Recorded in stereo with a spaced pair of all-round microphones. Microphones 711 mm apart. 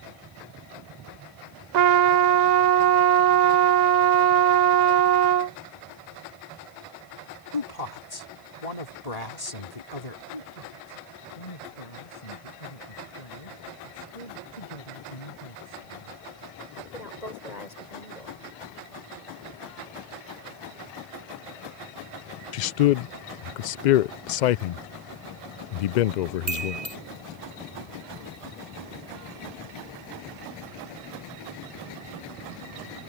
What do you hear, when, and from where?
1.7 s a trumpet: 75° right (ahead or behind)
7.5 s a woman speaking: 60° left (ahead or behind)
10.3 s a woman speaking: 55° left (ahead or behind)
16.8 s a woman speaking: 75° left (ahead or behind)
22.5 s a man speaking: 85° left
26.5 s a chime: 80° right